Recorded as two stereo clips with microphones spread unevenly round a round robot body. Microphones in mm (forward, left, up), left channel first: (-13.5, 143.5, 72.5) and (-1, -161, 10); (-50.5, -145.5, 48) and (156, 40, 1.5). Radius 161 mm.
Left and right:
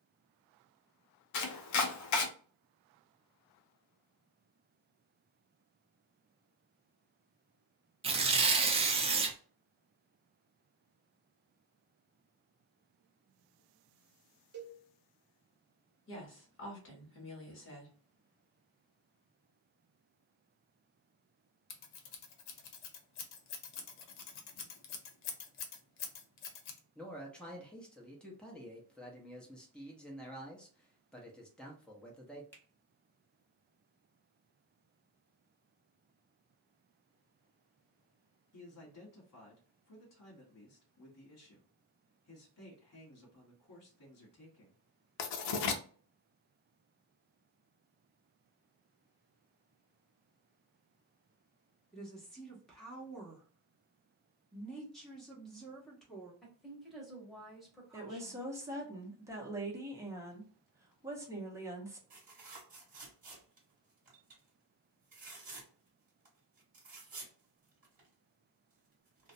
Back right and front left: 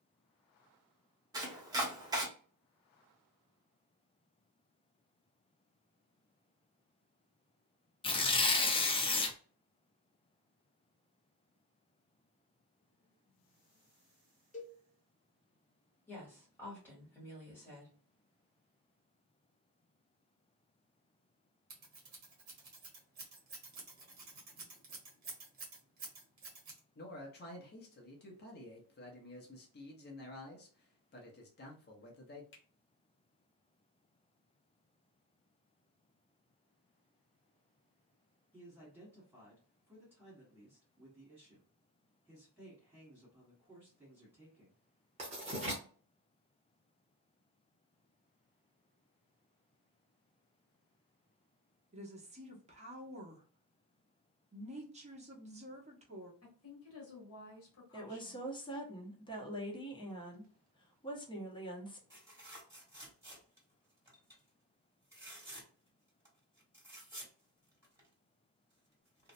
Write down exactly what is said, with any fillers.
Yes, often, Amelia said. Nora tried hastily to palliate Vladimir's misdeeds in their eyes, but it is doubtful whether they... He is identified, for the time at least, with the issue. His fate hangs upon the course things are taking. It is a seat of power. Nature's observatory. I think it is a wise precaution. It was so sudden that Lady Anne was nearly uns...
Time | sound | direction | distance
1.3 | chopping | 105° left | 0.7 m
8.0 | tearing paper | 65° right | 0.5 m
14.5 | a cowbell | 70° right | 1.0 m
16.1 | a woman speaking | 130° left | 1.3 m
21.7 | scissors | 100° left | 0.7 m
26.9 | a man speaking | 160° right | 0.7 m
32.5 | a finger snap | 170° right | 0.8 m
38.5 | a man speaking | 110° left | 1.3 m
45.2 | writing | 115° left | 0.5 m
51.9 | a woman speaking | 5° right | 1.2 m
56.4 | a woman speaking | 165° right | 1.2 m
57.9 | a woman speaking | 65° right | 0.8 m
62.1 | tearing paper | 35° right | 1.5 m